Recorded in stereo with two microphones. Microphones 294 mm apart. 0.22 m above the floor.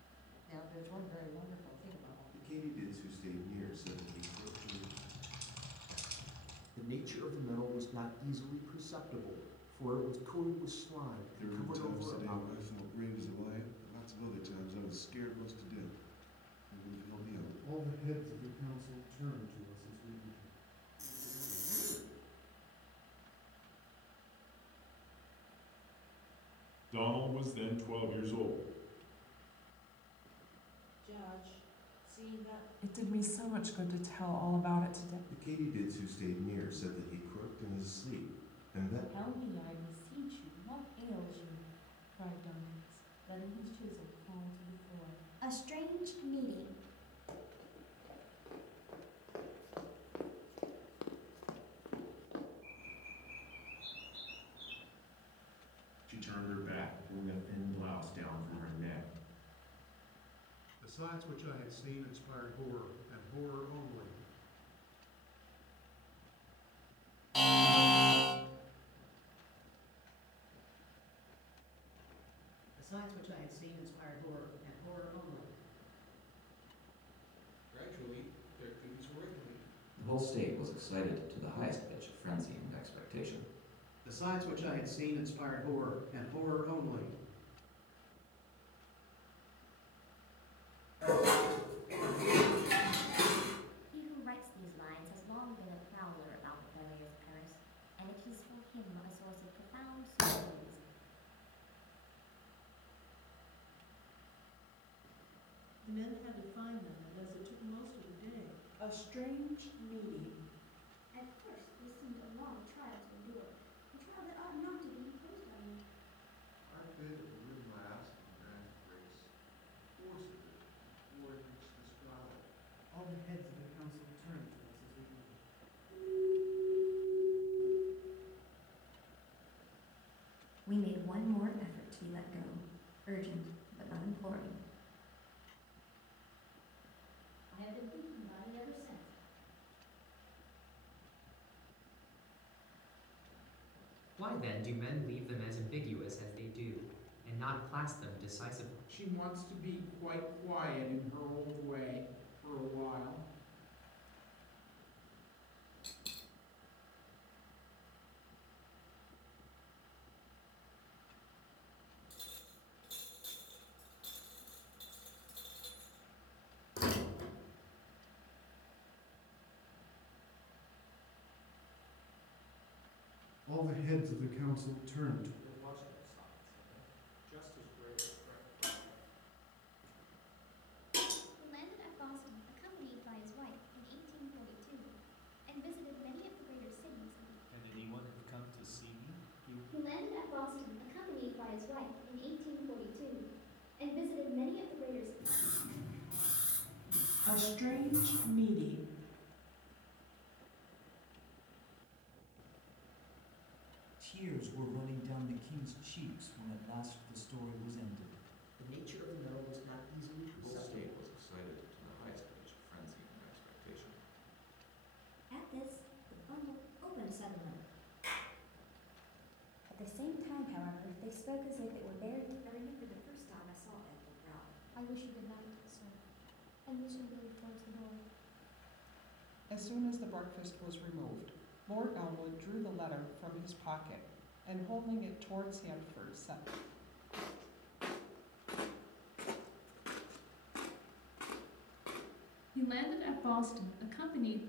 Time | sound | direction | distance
0.5 | a man speaking | centre (ahead or behind) | 1.9 m
2.3 | a man speaking | centre (ahead or behind) | 4.5 m
3.9 | typing on a keyboard | 80° right | 1.4 m
6.8 | a man speaking | 10° right (ahead or behind) | 1.3 m
11.4 | a man speaking | 30° left (ahead or behind) | 1.1 m
17.6 | a man speaking | 30° right (ahead or behind) | 2 m
21.0 | a zipper | 10° right (ahead or behind) | 1.1 m
26.9 | a man speaking | 25° right (ahead or behind) | 1.4 m
31.0 | a woman speaking | 30° right (ahead or behind) | 4.5 m
32.8 | a woman speaking | 10° left (ahead or behind) | 1.0 m
35.3 | a man speaking | 10° left (ahead or behind) | 3.5 m
39.1 | a woman speaking | 20° left (ahead or behind) | 1.4 m
45.4 | a woman speaking | 30° right (ahead or behind) | 1.4 m
47.3 | running footsteps | 20° right (ahead or behind) | 4.5 m
52.6 | a bird | 5° left (ahead or behind) | 3.5 m
56.1 | a man speaking | 40° right (ahead or behind) | 3 m
60.8 | a man speaking | 45° left (ahead or behind) | 1.7 m
67.3 | a buzzer | centre (ahead or behind) | 1.3 m
72.8 | a man speaking | 40° left (ahead or behind) | 2.5 m
77.7 | a man speaking | 25° left (ahead or behind) | 3.5 m
80.0 | a man speaking | 30° right (ahead or behind) | 2.5 m
84.0 | a man speaking | 30° right (ahead or behind) | 2.5 m
91.0 | dishes clattering | 35° right (ahead or behind) | 3 m
93.9 | a woman speaking | 40° left (ahead or behind) | 1.3 m
100.2 | writing | 45° left (ahead or behind) | 1.7 m
105.8 | a woman speaking | 40° right (ahead or behind) | 1.8 m
108.8 | a woman speaking | 10° right (ahead or behind) | 3.5 m
111.1 | a woman speaking | 30° right (ahead or behind) | 2.5 m
116.7 | a man speaking | 40° right (ahead or behind) | 3 m
122.9 | a man speaking | centre (ahead or behind) | 1.8 m
125.9 | an alarm | 20° right (ahead or behind) | 1.8 m
130.7 | a woman speaking | centre (ahead or behind) | 1.7 m
137.5 | a woman speaking | 25° right (ahead or behind) | 2 m
144.2 | a man speaking | centre (ahead or behind) | 2.5 m
148.9 | a woman speaking | 30° left (ahead or behind) | 2 m
155.8 | a dropped coin | 20° left (ahead or behind) | 1.6 m
162.1 | a clink | centre (ahead or behind) | 4 m
166.8 | tearing paper | 30° left (ahead or behind) | 3 m
173.5 | a man speaking | 40° right (ahead or behind) | 1.5 m
175.4 | a man speaking | 20° right (ahead or behind) | 3 m
178.0 | a crack | 30° left (ahead or behind) | 3 m
181.4 | a woman speaking | 35° left (ahead or behind) | 1.2 m
187.5 | a man speaking | 20° left (ahead or behind) | 1.1 m
189.7 | a woman speaking | 5° right (ahead or behind) | 4.5 m
195.2 | a scream | 5° right (ahead or behind) | 3.5 m
197.2 | a woman speaking | 40° right (ahead or behind) | 2.5 m
204.0 | a man speaking | 30° right (ahead or behind) | 1.5 m
208.6 | a man speaking | 45° right (ahead or behind) | 1.8 m
210.3 | a man speaking | 50° left (ahead or behind) | 1.5 m
215.3 | a woman speaking | 20° right (ahead or behind) | 2.5 m
218.0 | a clap | 35° right (ahead or behind) | 3 m
219.7 | a woman speaking | 10° right (ahead or behind) | 1.3 m
222.4 | a woman speaking | 5° right (ahead or behind) | 4 m
224.8 | a woman speaking | 15° left (ahead or behind) | 1.4 m
229.5 | a woman speaking | 20° right (ahead or behind) | 0.9 m
236.5 | footsteps | 10° right (ahead or behind) | 2 m
242.6 | a woman speaking | 40° left (ahead or behind) | 1.4 m